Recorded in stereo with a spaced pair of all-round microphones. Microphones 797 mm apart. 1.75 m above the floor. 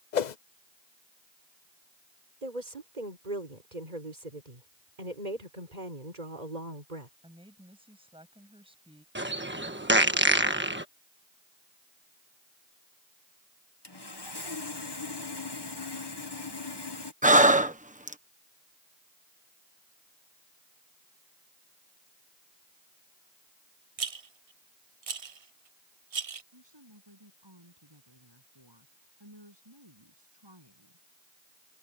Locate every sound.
0.1 s a whoosh: 65° left (ahead or behind)
2.4 s a woman speaking: 70° right (ahead or behind)
7.2 s a woman speaking: 5° right (ahead or behind)
9.2 s a bird: 15° right (ahead or behind)
13.8 s sawing: 30° left (ahead or behind)
17.2 s breathing: 10° right (ahead or behind)
24.0 s a rattle: 45° right (ahead or behind)
26.5 s a woman speaking: 35° right (ahead or behind)